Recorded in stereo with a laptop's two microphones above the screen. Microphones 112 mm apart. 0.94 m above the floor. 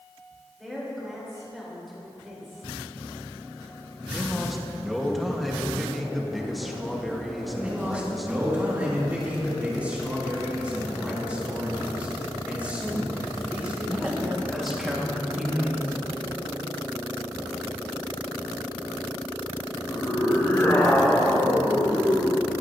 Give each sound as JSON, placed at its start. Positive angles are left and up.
{"t": 0.6, "sound": "a woman speaking", "side_deg": 0, "distance_m": 4.0}
{"t": 4.1, "sound": "a man speaking", "side_deg": 0, "distance_m": 1.4}
{"t": 7.6, "sound": "a man speaking", "side_deg": -15, "distance_m": 3.0}
{"t": 13.9, "sound": "a woman speaking", "side_deg": 0, "distance_m": 1.8}
{"t": 19.9, "sound": "a scream", "side_deg": 20, "distance_m": 3.5}